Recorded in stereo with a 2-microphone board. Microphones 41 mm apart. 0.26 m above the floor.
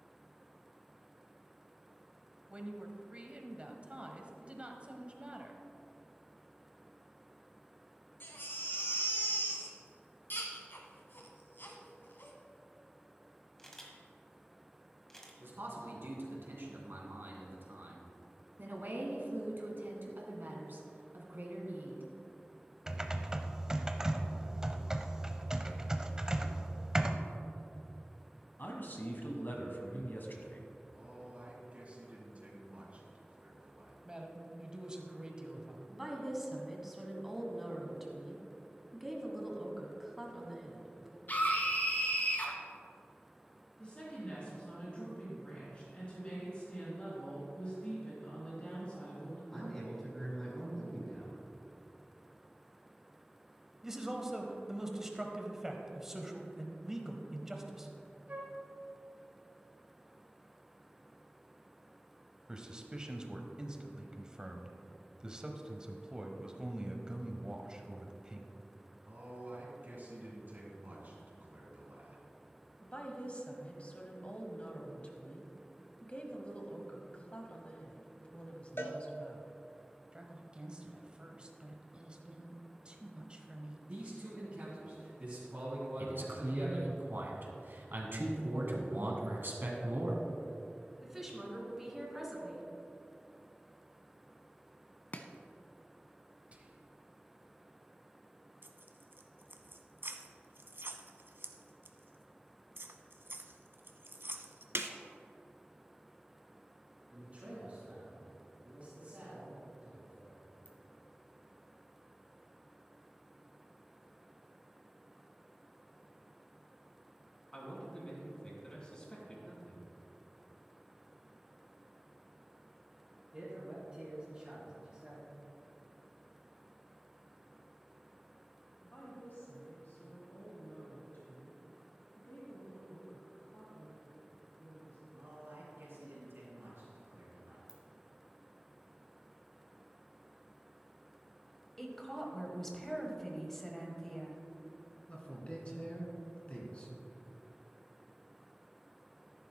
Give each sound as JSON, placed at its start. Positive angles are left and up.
{"t": 2.5, "sound": "a woman speaking", "side_deg": -30, "distance_m": 1.1}
{"t": 8.2, "sound": "a baby crying", "side_deg": 60, "distance_m": 1.5}
{"t": 13.6, "sound": "a camera shutter", "side_deg": 15, "distance_m": 1.6}
{"t": 15.4, "sound": "a man speaking", "side_deg": -60, "distance_m": 2.5}
{"t": 18.6, "sound": "a woman speaking", "side_deg": -55, "distance_m": 2.0}
{"t": 22.9, "sound": "typing on a keyboard", "side_deg": -15, "distance_m": 0.6}
{"t": 28.6, "sound": "a man speaking", "side_deg": 50, "distance_m": 1.6}
{"t": 30.9, "sound": "a man speaking", "side_deg": -30, "distance_m": 3.5}
{"t": 34.0, "sound": "a man speaking", "side_deg": -20, "distance_m": 1.1}
{"t": 35.9, "sound": "a woman speaking", "side_deg": -5, "distance_m": 1.8}
{"t": 41.3, "sound": "a scream", "side_deg": 50, "distance_m": 2.5}
{"t": 43.8, "sound": "a woman speaking", "side_deg": 30, "distance_m": 3.5}
{"t": 49.5, "sound": "a man speaking", "side_deg": 5, "distance_m": 4.0}
{"t": 53.8, "sound": "a man speaking", "side_deg": -10, "distance_m": 1.1}
{"t": 58.3, "sound": "a flute", "side_deg": -55, "distance_m": 3.5}
{"t": 62.5, "sound": "a man speaking", "side_deg": -20, "distance_m": 1.0}
{"t": 69.0, "sound": "a man speaking", "side_deg": -55, "distance_m": 3.5}
{"t": 72.8, "sound": "a woman speaking", "side_deg": 30, "distance_m": 1.4}
{"t": 78.8, "sound": "a cowbell", "side_deg": 65, "distance_m": 1.1}
{"t": 80.1, "sound": "a woman speaking", "side_deg": -25, "distance_m": 1.0}
{"t": 83.9, "sound": "a man speaking", "side_deg": -35, "distance_m": 2.5}
{"t": 86.0, "sound": "a man speaking", "side_deg": -60, "distance_m": 1.9}
{"t": 91.0, "sound": "a woman speaking", "side_deg": -5, "distance_m": 3.0}
{"t": 95.1, "sound": "chopping", "side_deg": 45, "distance_m": 0.8}
{"t": 96.5, "sound": "whispering", "side_deg": -30, "distance_m": 1.0}
{"t": 98.6, "sound": "tearing paper", "side_deg": -65, "distance_m": 0.8}
{"t": 104.8, "sound": "a snare drum", "side_deg": -85, "distance_m": 0.8}
{"t": 107.1, "sound": "a man speaking", "side_deg": -30, "distance_m": 3.5}
{"t": 110.7, "sound": "a ringtone", "side_deg": 45, "distance_m": 1.5}
{"t": 117.5, "sound": "a man speaking", "side_deg": 20, "distance_m": 3.0}
{"t": 123.3, "sound": "a man speaking", "side_deg": -25, "distance_m": 2.5}
{"t": 128.8, "sound": "a woman speaking", "side_deg": 55, "distance_m": 1.8}
{"t": 135.1, "sound": "a man speaking", "side_deg": -65, "distance_m": 3.5}
{"t": 137.7, "sound": "a ringtone", "side_deg": -20, "distance_m": 1.7}
{"t": 141.8, "sound": "a woman speaking", "side_deg": 10, "distance_m": 1.5}
{"t": 145.1, "sound": "a man speaking", "side_deg": 30, "distance_m": 2.5}